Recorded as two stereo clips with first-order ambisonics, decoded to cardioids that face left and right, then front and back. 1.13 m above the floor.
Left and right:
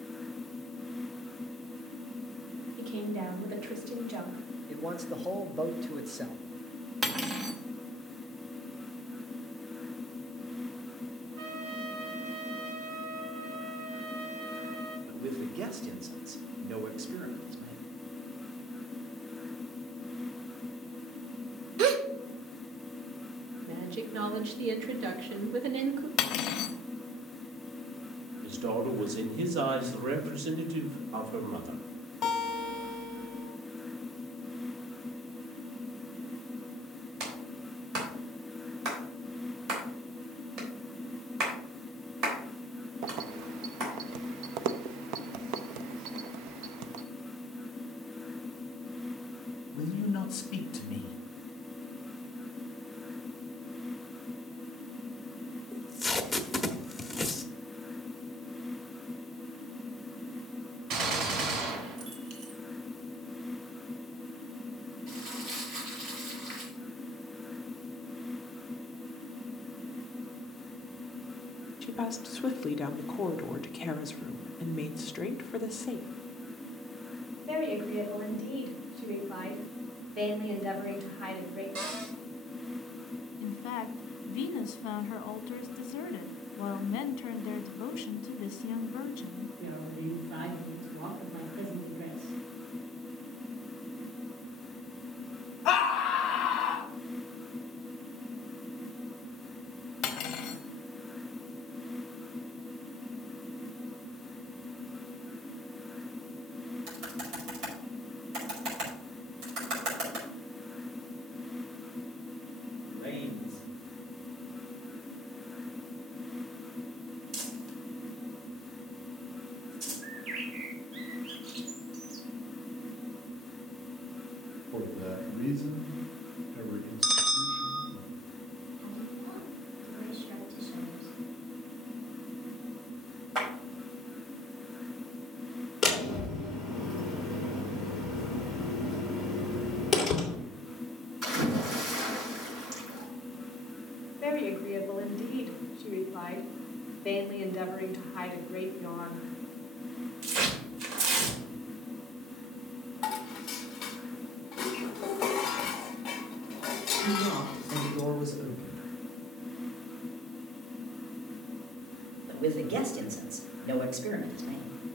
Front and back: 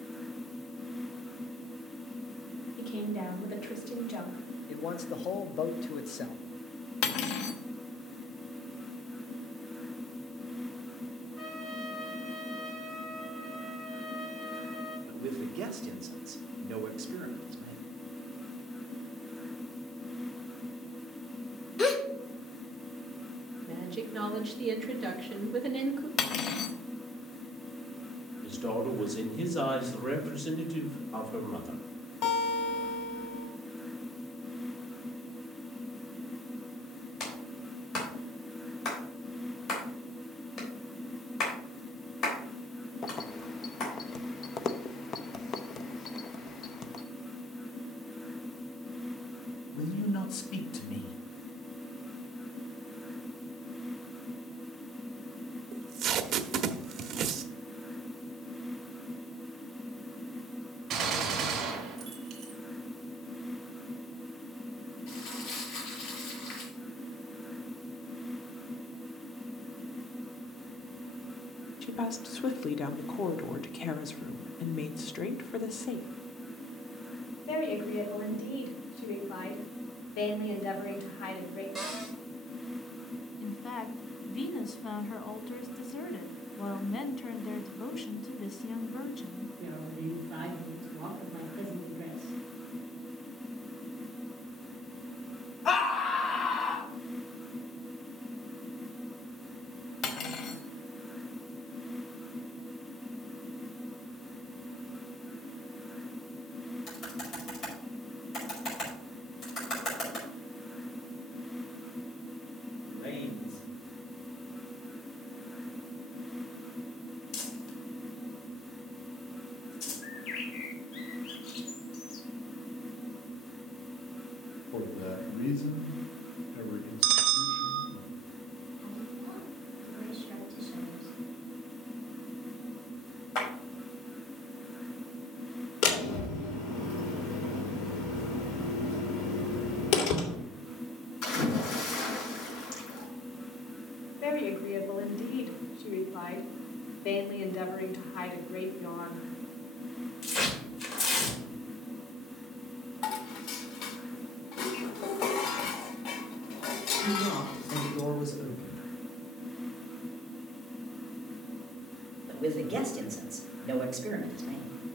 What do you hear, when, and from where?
2.8 s a woman speaking: 50° right, 3 m
4.7 s a man speaking: 15° right, 0.8 m
7.0 s cutlery clinking: 15° right, 1.0 m
11.4 s a trumpet: 85° right, 4.5 m
15.1 s a man speaking: 135° right, 1.3 m
21.8 s a gasp: 70° right, 1.1 m
23.7 s a woman speaking: 90° right, 1.7 m
26.2 s cutlery clinking: 50° left, 1.1 m
28.4 s a man speaking: 75° right, 1.8 m
32.2 s a guitar: 30° left, 3 m
37.2 s a clap: 50° right, 3.5 m
43.0 s keys jangling: 60° right, 0.6 m
49.7 s a man speaking: 40° left, 1.4 m
55.7 s tape being pulled: 175° left, 0.7 m
60.9 s a gunshot: 120° right, 1.9 m
65.1 s crumpling: 30° right, 5 m
71.8 s a woman speaking: 25° left, 0.7 m
77.5 s a woman speaking: 15° right, 3.5 m
81.8 s a cupboard door: 80° right, 4 m
83.4 s a woman speaking: 65° left, 0.9 m
89.6 s a woman speaking: 110° right, 3 m
95.7 s a scream: 55° left, 1.2 m
100.0 s cutlery clinking: 45° left, 1.2 m
106.9 s typing on a keyboard: 55° right, 5 m
112.9 s a man speaking: 30° right, 4.5 m
117.3 s crumpling: 35° right, 2 m
120.0 s a bird: 40° right, 1.1 m
124.7 s a man speaking: 15° right, 1.6 m
127.0 s a bell: 170° right, 0.9 m
128.8 s a woman speaking: 80° right, 6 m
133.3 s a clap: 25° right, 5 m
135.8 s a door slam: 5° left, 3 m
141.2 s a splash: 25° right, 5.5 m
144.2 s a woman speaking: 5° right, 3 m
150.2 s tearing paper: 60° right, 1.9 m
153.0 s dishes clattering: 30° left, 1.1 m
157.0 s a woman speaking: 40° right, 2 m
162.3 s a man speaking: 90° right, 3 m